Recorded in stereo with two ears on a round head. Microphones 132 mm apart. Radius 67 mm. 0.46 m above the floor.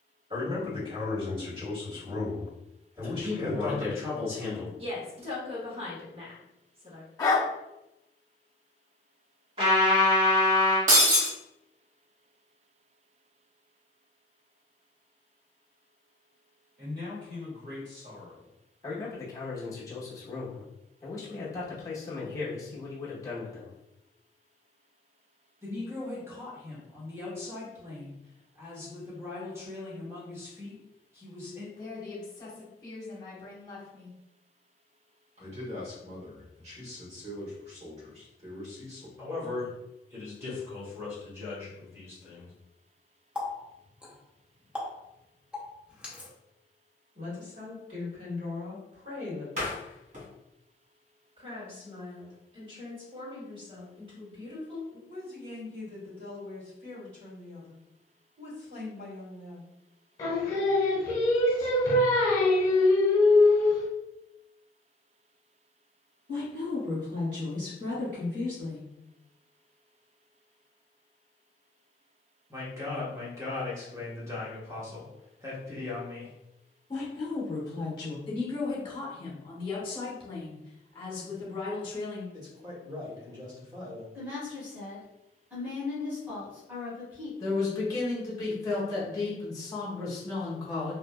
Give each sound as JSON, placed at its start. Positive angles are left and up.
{"t": 0.3, "sound": "a man speaking", "side_deg": -35, "distance_m": 1.7}
{"t": 3.0, "sound": "a man speaking", "side_deg": -20, "distance_m": 1.3}
{"t": 4.8, "sound": "a woman speaking", "side_deg": -40, "distance_m": 0.9}
{"t": 7.2, "sound": "a dog barking", "side_deg": 25, "distance_m": 0.6}
{"t": 9.6, "sound": "a trumpet", "side_deg": -40, "distance_m": 1.8}
{"t": 10.9, "sound": "breaking glass", "side_deg": -60, "distance_m": 0.8}
{"t": 16.8, "sound": "a man speaking", "side_deg": -60, "distance_m": 1.7}
{"t": 18.8, "sound": "a man speaking", "side_deg": 20, "distance_m": 0.8}
{"t": 25.6, "sound": "a woman speaking", "side_deg": -20, "distance_m": 1.0}
{"t": 31.8, "sound": "a woman speaking", "side_deg": 25, "distance_m": 1.1}
{"t": 35.4, "sound": "a man speaking", "side_deg": -45, "distance_m": 1.2}
{"t": 39.2, "sound": "a man speaking", "side_deg": -20, "distance_m": 1.1}
{"t": 43.4, "sound": "a running tap", "side_deg": -10, "distance_m": 0.6}
{"t": 47.1, "sound": "a woman speaking", "side_deg": -55, "distance_m": 1.6}
{"t": 49.6, "sound": "a door slam", "side_deg": -65, "distance_m": 1.9}
{"t": 51.4, "sound": "a woman speaking", "side_deg": -40, "distance_m": 2.0}
{"t": 55.1, "sound": "a woman speaking", "side_deg": -60, "distance_m": 1.6}
{"t": 60.2, "sound": "singing", "side_deg": 25, "distance_m": 1.1}
{"t": 66.3, "sound": "a woman speaking", "side_deg": -50, "distance_m": 1.6}
{"t": 72.5, "sound": "a man speaking", "side_deg": -20, "distance_m": 0.8}
{"t": 76.9, "sound": "a woman speaking", "side_deg": 30, "distance_m": 0.8}
{"t": 78.3, "sound": "a woman speaking", "side_deg": 35, "distance_m": 1.1}
{"t": 82.3, "sound": "a man speaking", "side_deg": -30, "distance_m": 0.9}
{"t": 84.2, "sound": "a woman speaking", "side_deg": -15, "distance_m": 1.3}
{"t": 87.4, "sound": "a man speaking", "side_deg": 25, "distance_m": 1.0}